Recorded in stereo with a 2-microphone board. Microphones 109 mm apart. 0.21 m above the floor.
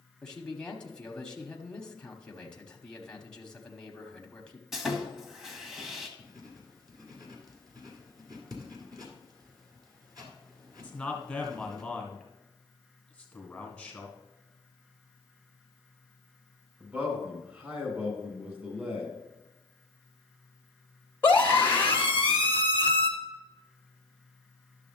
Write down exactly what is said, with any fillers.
but she began to feel that she had miscalculated the advantages of a neighborhood where people... It's not them I mind, it's the round shop. Above them, high above them, was the lead.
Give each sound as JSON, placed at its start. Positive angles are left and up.
{"t": 0.2, "sound": "a man speaking", "side_deg": 10, "distance_m": 1.0}
{"t": 4.7, "sound": "sawing", "side_deg": -5, "distance_m": 1.4}
{"t": 6.2, "sound": "writing", "side_deg": -40, "distance_m": 2.0}
{"t": 10.8, "sound": "a man speaking", "side_deg": 5, "distance_m": 1.7}
{"t": 16.8, "sound": "a man speaking", "side_deg": -20, "distance_m": 2.5}
{"t": 21.2, "sound": "a scream", "side_deg": 20, "distance_m": 1.4}